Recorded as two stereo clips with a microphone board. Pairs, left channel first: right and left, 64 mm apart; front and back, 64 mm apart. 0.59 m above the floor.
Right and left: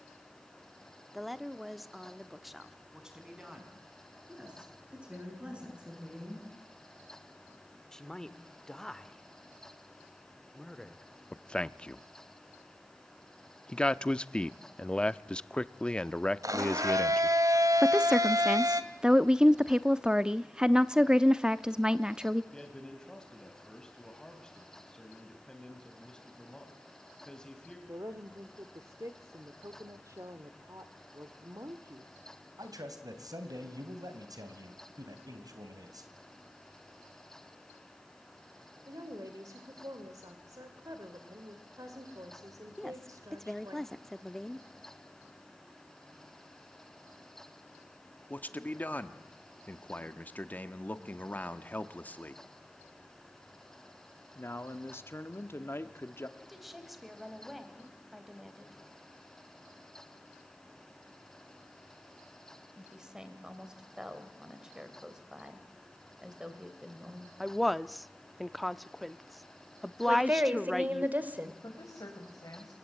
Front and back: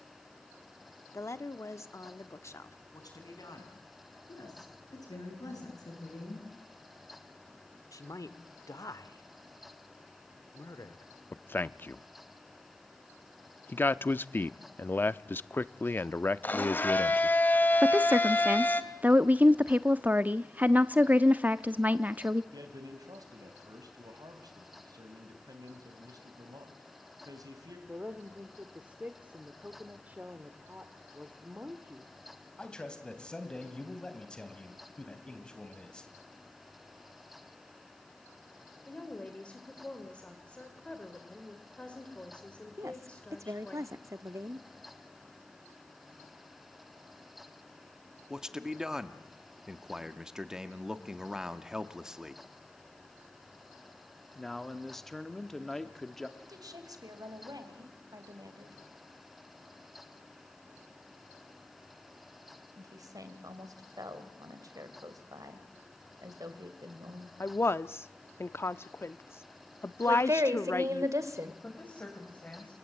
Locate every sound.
1.1 s a woman speaking: straight ahead, 1.1 m
2.9 s a man speaking: 10° left, 6 m
4.3 s a woman speaking: 15° left, 8.5 m
7.9 s a man speaking: 10° right, 1.5 m
11.3 s a man speaking: 30° right, 0.7 m
16.4 s a blender: 60° left, 1.7 m
17.8 s a woman speaking: 150° left, 0.6 m
22.5 s a man speaking: 170° right, 3 m
27.9 s a woman speaking: 115° left, 1.3 m
32.6 s a man speaking: 75° left, 3.5 m
38.9 s a woman speaking: 70° left, 2.5 m
42.8 s a woman speaking: 175° right, 0.9 m
48.3 s a man speaking: 110° right, 1.3 m
54.4 s a man speaking: 85° right, 1.4 m
56.4 s a woman speaking: 175° left, 3 m
62.8 s a woman speaking: 165° left, 3 m
67.4 s a woman speaking: 5° right, 0.7 m
70.1 s a woman speaking: 150° left, 2 m
71.6 s a woman speaking: 65° right, 4 m